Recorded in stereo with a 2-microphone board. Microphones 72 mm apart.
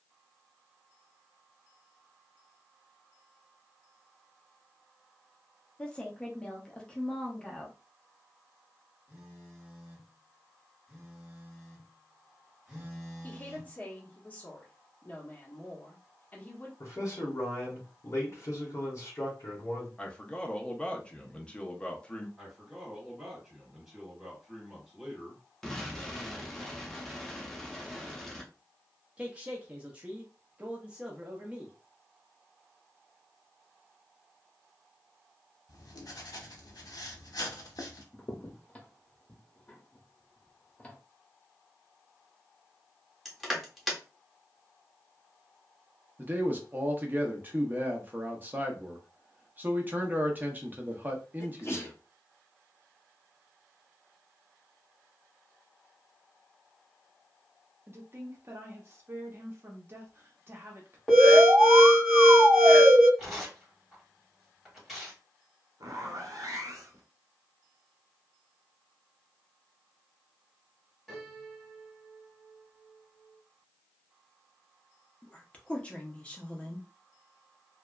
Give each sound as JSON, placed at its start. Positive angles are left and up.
{"t": 5.8, "sound": "a woman speaking", "side_deg": 15, "distance_m": 0.6}
{"t": 9.1, "sound": "a phone buzzing", "side_deg": -10, "distance_m": 1.3}
{"t": 13.2, "sound": "a woman speaking", "side_deg": 25, "distance_m": 1.1}
{"t": 16.8, "sound": "a man speaking", "side_deg": 50, "distance_m": 1.4}
{"t": 20.0, "sound": "a man speaking", "side_deg": 15, "distance_m": 0.5}
{"t": 22.4, "sound": "a man speaking", "side_deg": -5, "distance_m": 1.7}
{"t": 25.6, "sound": "an explosion", "side_deg": 5, "distance_m": 0.7}
{"t": 29.2, "sound": "a man speaking", "side_deg": -20, "distance_m": 0.6}
{"t": 35.7, "sound": "writing", "side_deg": 70, "distance_m": 0.7}
{"t": 38.1, "sound": "a crack", "side_deg": 20, "distance_m": 0.5}
{"t": 43.2, "sound": "crushing", "side_deg": 0, "distance_m": 0.8}
{"t": 46.2, "sound": "a man speaking", "side_deg": -25, "distance_m": 0.6}
{"t": 51.4, "sound": "a sneeze", "side_deg": 40, "distance_m": 0.7}
{"t": 57.9, "sound": "a woman speaking", "side_deg": -35, "distance_m": 0.6}
{"t": 61.1, "sound": "an alarm", "side_deg": 5, "distance_m": 1.4}
{"t": 63.2, "sound": "tearing paper", "side_deg": -5, "distance_m": 1.8}
{"t": 65.8, "sound": "a zipper", "side_deg": -60, "distance_m": 1.0}
{"t": 71.1, "sound": "a piano", "side_deg": 5, "distance_m": 1.8}
{"t": 75.2, "sound": "a woman speaking", "side_deg": 20, "distance_m": 0.6}